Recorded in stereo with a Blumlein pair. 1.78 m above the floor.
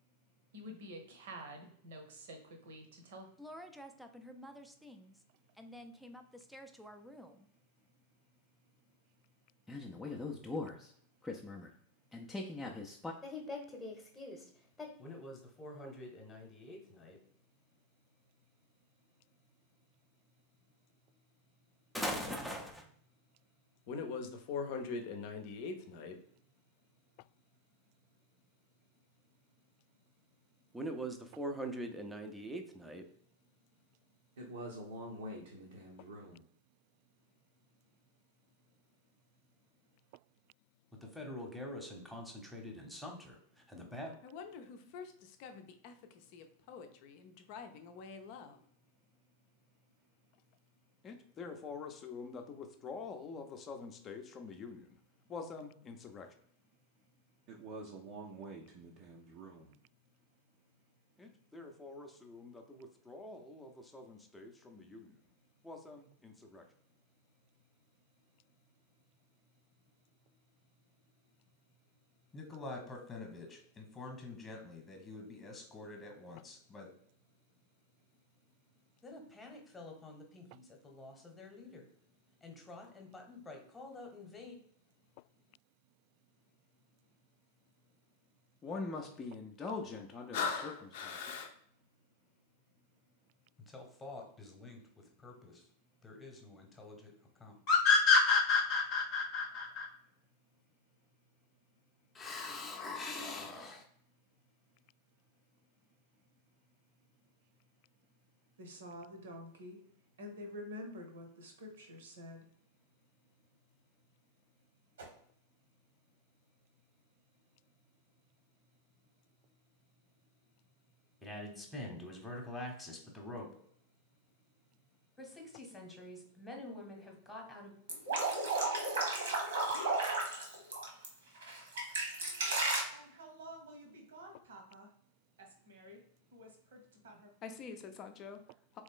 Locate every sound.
0.5 s a woman speaking: 55° right, 1.0 m
3.4 s a woman speaking: straight ahead, 0.5 m
9.7 s a man speaking: 5° left, 0.5 m
13.2 s a woman speaking: 15° left, 1.0 m
15.0 s a man speaking: 20° left, 1.1 m
21.9 s an explosion: straight ahead, 0.6 m
23.9 s a man speaking: 45° left, 0.7 m
30.7 s a man speaking: 5° right, 0.6 m
34.4 s a man speaking: 65° right, 0.8 m
40.9 s a man speaking: straight ahead, 1.0 m
44.2 s a woman speaking: 45° left, 0.6 m
51.0 s a man speaking: 25° left, 0.7 m
57.5 s a man speaking: 40° right, 0.6 m
61.2 s a man speaking: 5° left, 0.7 m
72.3 s a man speaking: 15° left, 1.2 m
79.0 s a woman speaking: 15° left, 1.1 m
88.6 s a man speaking: 20° left, 0.6 m
90.3 s breathing: 50° left, 0.6 m
93.6 s a man speaking: 15° left, 1.1 m
97.7 s a scream: 40° left, 0.8 m
102.2 s a hiss: 20° left, 0.8 m
108.6 s a woman speaking: 65° right, 1.0 m
115.0 s a whoosh: 65° right, 1.1 m
121.2 s a man speaking: straight ahead, 1.0 m
125.2 s a woman speaking: 10° left, 1.1 m
127.9 s dripping: 65° right, 1.2 m
132.9 s a woman speaking: 65° right, 1.1 m
137.4 s a woman speaking: 30° left, 0.6 m